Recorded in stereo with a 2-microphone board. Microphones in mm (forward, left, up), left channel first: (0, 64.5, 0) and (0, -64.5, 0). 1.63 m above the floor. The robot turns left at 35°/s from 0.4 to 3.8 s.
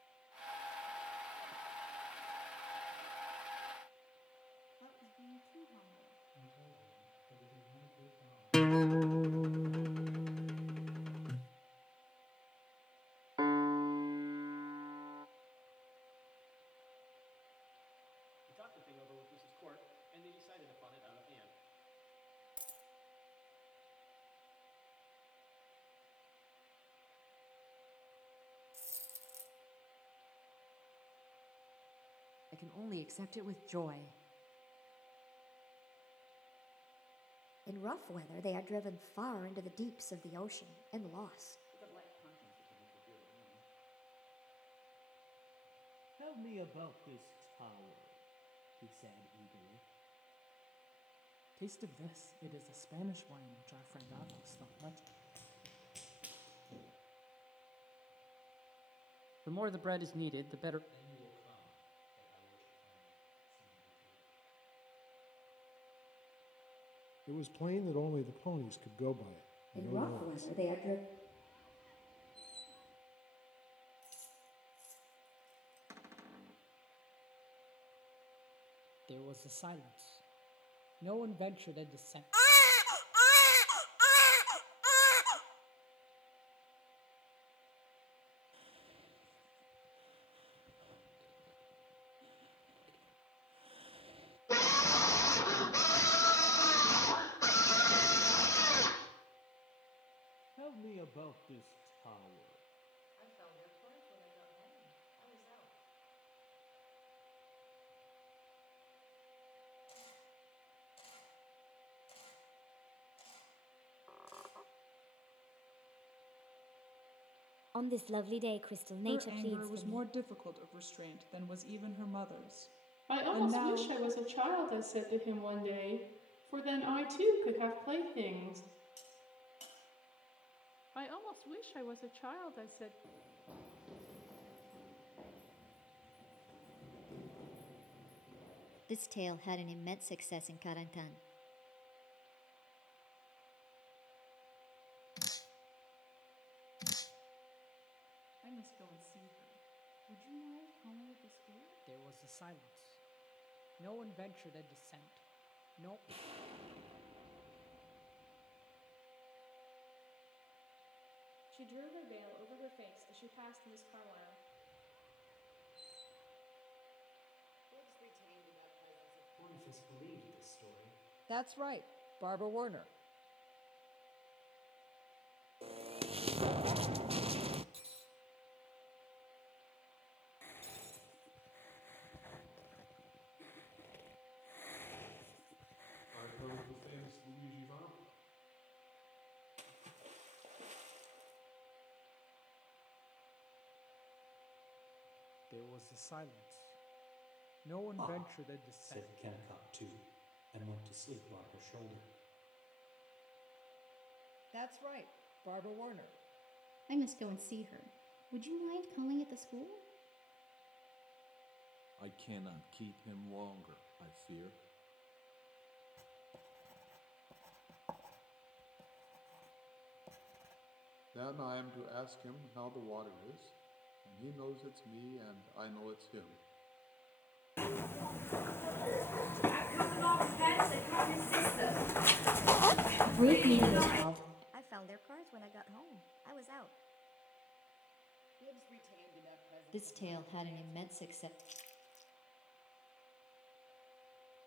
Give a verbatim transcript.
talked the thing over with Missus Court, and they decided upon it out of hand. I can only accept it with joy. In rough weather, they are driven far into the deeps of the ocean and lost. Tell me about this tower, he said eagerly. Taste of this. It is a Spanish wine which our friend Athos thought much of. The more the bread is needed, the better. Then you will come, that I wish to find. It was plain that only the ponies could go by it. In rough weather, they are driven. There was a silence. No one ventured a dissent. Tell me about this tower. I found it first when I got home. I was out. On this lovely day, Crystal, nature pleads for me. Her anger was more difficult of restraint than was even her mother's. I almost now, wish I was a child, I said to him one day, for then I too could have playthings. I almost wish I was a child, I said. This tale had an immense success in Carentan. I must go and see her. Would you mind calling at the school? There was a silence. No one ventured a dissent. No. She drew her veil over her face as she passed Miss Carlyle. Woods retained that presence of Boniface believed this story. That's right, Barbara Werner. There was a silence. No one ah, ventured a dissent. Said Kennicott too, and went to sleep on her shoulder. That's right, Barbara Werner. I must go and see her. Would you mind calling at the school? I cannot keep him longer, I fear. Then I am to ask him how the water is. And he knows it's me, and I know it's him. I found their cards when I got home. I was out. This tale had an immense success.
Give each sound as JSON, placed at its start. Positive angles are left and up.
{"t": 4.8, "sound": "a woman speaking", "side_deg": 55, "distance_m": 3.5}
{"t": 6.3, "sound": "a man speaking", "side_deg": 80, "distance_m": 8.0}
{"t": 8.5, "sound": "a guitar", "side_deg": 5, "distance_m": 0.5}
{"t": 13.4, "sound": "a piano", "side_deg": -30, "distance_m": 0.7}
{"t": 18.5, "sound": "a man speaking", "side_deg": -10, "distance_m": 5.0}
{"t": 22.6, "sound": "a dropped coin", "side_deg": -40, "distance_m": 1.1}
{"t": 28.7, "sound": "a dropped coin", "side_deg": -20, "distance_m": 1.6}
{"t": 32.5, "sound": "a woman speaking", "side_deg": -25, "distance_m": 1.2}
{"t": 37.7, "sound": "a woman speaking", "side_deg": 25, "distance_m": 1.4}
{"t": 41.7, "sound": "a man speaking", "side_deg": 15, "distance_m": 4.0}
{"t": 46.2, "sound": "a man speaking", "side_deg": -80, "distance_m": 1.5}
{"t": 51.6, "sound": "a woman speaking", "side_deg": -25, "distance_m": 1.7}
{"t": 54.0, "sound": "running footsteps", "side_deg": 50, "distance_m": 3.5}
{"t": 59.5, "sound": "a man speaking", "side_deg": -30, "distance_m": 0.9}
{"t": 60.9, "sound": "a man speaking", "side_deg": 50, "distance_m": 8.0}
{"t": 67.3, "sound": "a man speaking", "side_deg": 65, "distance_m": 0.8}
{"t": 69.8, "sound": "a woman speaking", "side_deg": 60, "distance_m": 3.0}
{"t": 71.1, "sound": "a squeak", "side_deg": 5, "distance_m": 3.0}
{"t": 74.0, "sound": "keys jangling", "side_deg": 75, "distance_m": 3.5}
{"t": 75.9, "sound": "a cupboard door", "side_deg": -20, "distance_m": 1.7}
{"t": 79.1, "sound": "a man speaking", "side_deg": -50, "distance_m": 0.9}
{"t": 82.3, "sound": "a baby crying", "side_deg": 25, "distance_m": 0.7}
{"t": 88.5, "sound": "whispering", "side_deg": -45, "distance_m": 0.8}
{"t": 94.5, "sound": "a scream", "side_deg": 25, "distance_m": 2.5}
{"t": 100.6, "sound": "a man speaking", "side_deg": 55, "distance_m": 1.1}
{"t": 103.2, "sound": "a woman speaking", "side_deg": 30, "distance_m": 7.5}
{"t": 109.9, "sound": "a camera shutter", "side_deg": 50, "distance_m": 7.0}
{"t": 114.1, "sound": "a squeak", "side_deg": -5, "distance_m": 0.8}
{"t": 117.7, "sound": "a woman speaking", "side_deg": -50, "distance_m": 0.7}
{"t": 119.1, "sound": "a woman speaking", "side_deg": -50, "distance_m": 2.0}
{"t": 123.1, "sound": "a woman speaking", "side_deg": -60, "distance_m": 5.5}
{"t": 129.0, "sound": "a crack", "side_deg": 65, "distance_m": 8.5}
{"t": 130.9, "sound": "a woman speaking", "side_deg": 10, "distance_m": 1.1}
{"t": 133.0, "sound": "running footsteps", "side_deg": -20, "distance_m": 3.5}
{"t": 138.9, "sound": "a woman speaking", "side_deg": 75, "distance_m": 0.7}
{"t": 145.2, "sound": "dripping", "side_deg": 30, "distance_m": 0.5}
{"t": 148.4, "sound": "a woman speaking", "side_deg": -15, "distance_m": 3.0}
{"t": 151.9, "sound": "a man speaking", "side_deg": 5, "distance_m": 1.0}
{"t": 156.1, "sound": "an explosion", "side_deg": -50, "distance_m": 3.0}
{"t": 161.5, "sound": "a woman speaking", "side_deg": -50, "distance_m": 3.5}
{"t": 164.5, "sound": "a squeak", "side_deg": -5, "distance_m": 2.0}
{"t": 167.7, "sound": "a woman speaking", "side_deg": -70, "distance_m": 4.5}
{"t": 169.4, "sound": "a man speaking", "side_deg": 65, "distance_m": 6.0}
{"t": 171.3, "sound": "a woman speaking", "side_deg": -40, "distance_m": 0.7}
{"t": 175.6, "sound": "an explosion", "side_deg": -50, "distance_m": 0.7}
{"t": 177.7, "sound": "cutlery clinking", "side_deg": -50, "distance_m": 1.8}
{"t": 180.4, "sound": "whispering", "side_deg": 15, "distance_m": 0.6}
{"t": 186.1, "sound": "a man speaking", "side_deg": 50, "distance_m": 7.0}
{"t": 189.6, "sound": "a splash", "side_deg": -65, "distance_m": 2.5}
{"t": 195.5, "sound": "a man speaking", "side_deg": 20, "distance_m": 1.1}
{"t": 198.0, "sound": "a man speaking", "side_deg": -70, "distance_m": 5.0}
{"t": 204.5, "sound": "a woman speaking", "side_deg": -70, "distance_m": 1.6}
{"t": 206.9, "sound": "a woman speaking", "side_deg": -90, "distance_m": 1.0}
{"t": 212.0, "sound": "a man speaking", "side_deg": -45, "distance_m": 1.3}
{"t": 216.0, "sound": "writing", "side_deg": -20, "distance_m": 1.5}
{"t": 221.1, "sound": "a man speaking", "side_deg": -40, "distance_m": 2.0}
{"t": 227.6, "sound": "a zipper", "side_deg": 15, "distance_m": 0.7}
{"t": 233.1, "sound": "a woman speaking", "side_deg": -40, "distance_m": 3.5}
{"t": 234.5, "sound": "a woman speaking", "side_deg": -20, "distance_m": 1.2}
{"t": 238.4, "sound": "a woman speaking", "side_deg": -80, "distance_m": 3.5}
{"t": 239.7, "sound": "a woman speaking", "side_deg": 55, "distance_m": 2.0}
{"t": 241.4, "sound": "a splash", "side_deg": 70, "distance_m": 1.1}